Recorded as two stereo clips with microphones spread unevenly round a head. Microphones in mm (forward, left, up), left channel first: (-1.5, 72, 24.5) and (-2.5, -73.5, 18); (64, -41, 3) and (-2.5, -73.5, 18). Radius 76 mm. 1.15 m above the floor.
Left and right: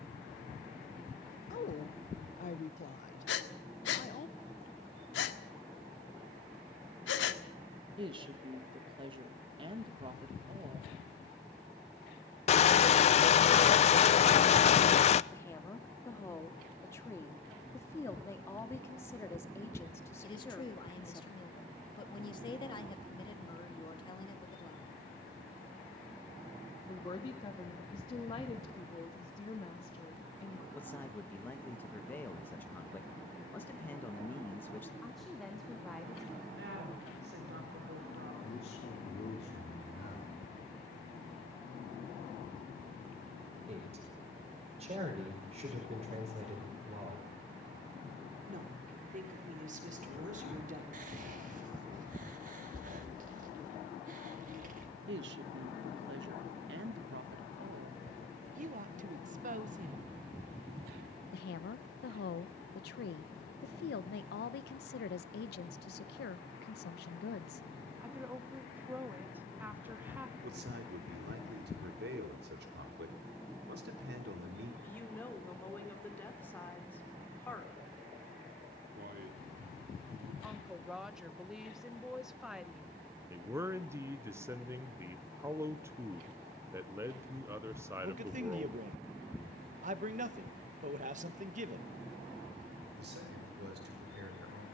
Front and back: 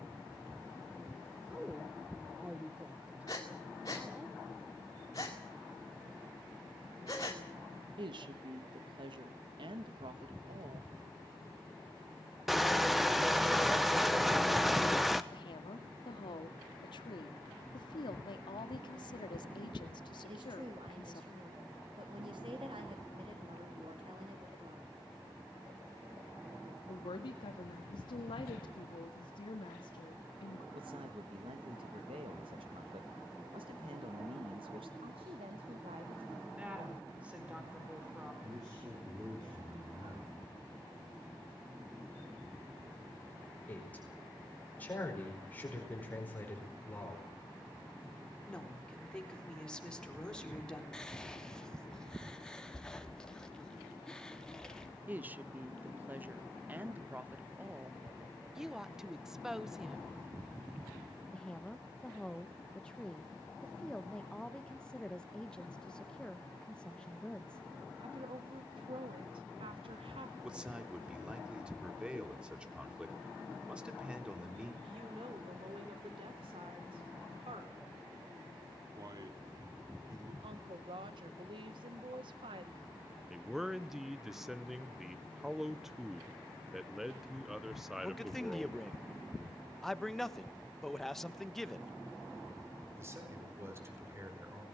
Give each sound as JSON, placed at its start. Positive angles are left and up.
{"t": 1.5, "sound": "a woman speaking", "azimuth_deg": 125, "distance_m": 0.6}
{"t": 3.3, "sound": "breathing", "azimuth_deg": 95, "distance_m": 1.8}
{"t": 8.0, "sound": "a woman speaking", "azimuth_deg": -145, "distance_m": 1.8}
{"t": 12.5, "sound": "crushing", "azimuth_deg": 105, "distance_m": 0.7}
{"t": 15.3, "sound": "a woman speaking", "azimuth_deg": 15, "distance_m": 1.9}
{"t": 20.2, "sound": "a woman speaking", "azimuth_deg": 150, "distance_m": 2.0}
{"t": 26.9, "sound": "a woman speaking", "azimuth_deg": 25, "distance_m": 1.7}
{"t": 30.7, "sound": "a man speaking", "azimuth_deg": 170, "distance_m": 1.2}
{"t": 35.0, "sound": "a woman speaking", "azimuth_deg": 180, "distance_m": 1.7}
{"t": 36.5, "sound": "a woman speaking", "azimuth_deg": -80, "distance_m": 4.5}
{"t": 38.4, "sound": "a man speaking", "azimuth_deg": 140, "distance_m": 3.5}
{"t": 43.7, "sound": "a man speaking", "azimuth_deg": -40, "distance_m": 5.0}
{"t": 48.5, "sound": "a woman speaking", "azimuth_deg": -50, "distance_m": 4.0}
{"t": 50.9, "sound": "whispering", "azimuth_deg": -55, "distance_m": 2.0}
{"t": 55.1, "sound": "a woman speaking", "azimuth_deg": -85, "distance_m": 0.9}
{"t": 58.5, "sound": "a woman speaking", "azimuth_deg": -65, "distance_m": 0.8}
{"t": 61.3, "sound": "a woman speaking", "azimuth_deg": 110, "distance_m": 0.6}
{"t": 68.0, "sound": "a woman speaking", "azimuth_deg": -165, "distance_m": 1.6}
{"t": 70.4, "sound": "a man speaking", "azimuth_deg": -75, "distance_m": 3.0}
{"t": 74.8, "sound": "a woman speaking", "azimuth_deg": 170, "distance_m": 3.0}
{"t": 79.0, "sound": "a man speaking", "azimuth_deg": -120, "distance_m": 2.5}
{"t": 80.4, "sound": "a woman speaking", "azimuth_deg": -175, "distance_m": 1.0}
{"t": 83.3, "sound": "a man speaking", "azimuth_deg": -50, "distance_m": 0.7}
{"t": 88.0, "sound": "a man speaking", "azimuth_deg": -55, "distance_m": 1.2}
{"t": 93.0, "sound": "a man speaking", "azimuth_deg": -100, "distance_m": 4.5}